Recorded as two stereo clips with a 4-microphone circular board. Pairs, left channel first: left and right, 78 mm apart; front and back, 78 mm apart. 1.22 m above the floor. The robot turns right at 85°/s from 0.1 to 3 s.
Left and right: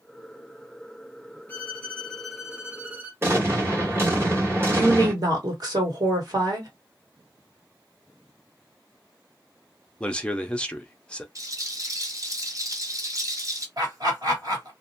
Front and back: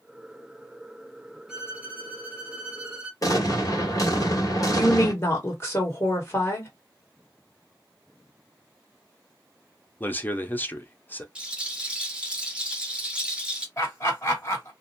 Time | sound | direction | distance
1.5 | a violin | 110° left | 1.0 m
3.2 | an explosion | 35° right | 1.2 m
4.7 | a woman speaking | 60° right | 1.6 m
10.0 | a man speaking | 30° left | 0.5 m
11.3 | a rattle | 110° right | 0.9 m
13.8 | laughter | 55° right | 1.7 m